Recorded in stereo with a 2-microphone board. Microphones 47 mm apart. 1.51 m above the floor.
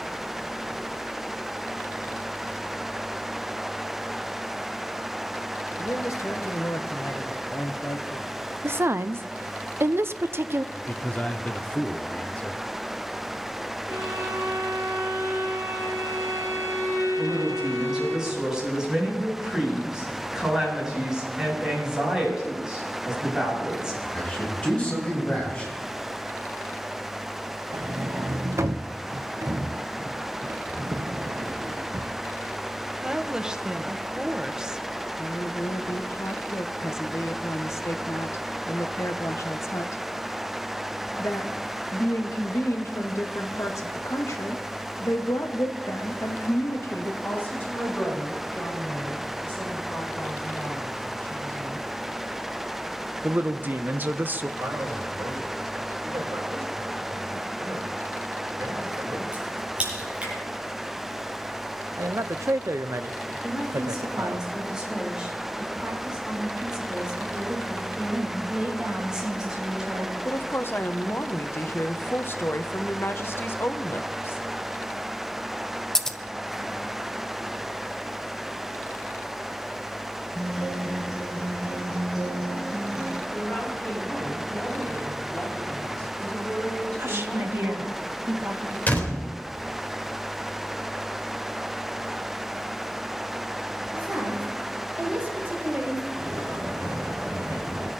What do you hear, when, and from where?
5.8 s a man speaking: 75° left (ahead or behind), 1.4 m
8.6 s a woman speaking: 50° right (ahead or behind), 0.6 m
10.7 s a man speaking: 25° left (ahead or behind), 0.8 m
13.9 s a violin: 70° right (ahead or behind), 5 m
17.2 s a woman speaking: 10° right (ahead or behind), 9 m
24.0 s a man speaking: 25° left (ahead or behind), 8 m
27.7 s a sliding door: 70° right (ahead or behind), 0.8 m
33.0 s a woman speaking: 15° right (ahead or behind), 1.0 m
35.2 s a woman speaking: 65° left (ahead or behind), 0.9 m
41.2 s a woman speaking: 80° left, 2.0 m
47.2 s a woman speaking: 40° left (ahead or behind), 6.5 m
53.2 s a woman speaking: 40° right (ahead or behind), 1.0 m
54.6 s a man speaking: 80° right, 5.5 m
59.3 s a crack: 20° right (ahead or behind), 8.5 m
62.0 s a man speaking: 70° right (ahead or behind), 0.6 m
63.4 s a woman speaking: 15° right (ahead or behind), 4.5 m
70.2 s a woman speaking: 45° left (ahead or behind), 1.0 m
76.0 s scissors: 10° left (ahead or behind), 0.9 m
80.3 s a guitar: centre (ahead or behind), 5.5 m
83.3 s a woman speaking: 25° left (ahead or behind), 8 m
87.0 s a woman speaking: 60° right (ahead or behind), 1.9 m
88.9 s a door slam: 35° left (ahead or behind), 4 m
93.9 s a woman speaking: 30° right (ahead or behind), 10 m
96.2 s footsteps: 40° right (ahead or behind), 6 m; by 97.9 s 20° right (ahead or behind), 4 m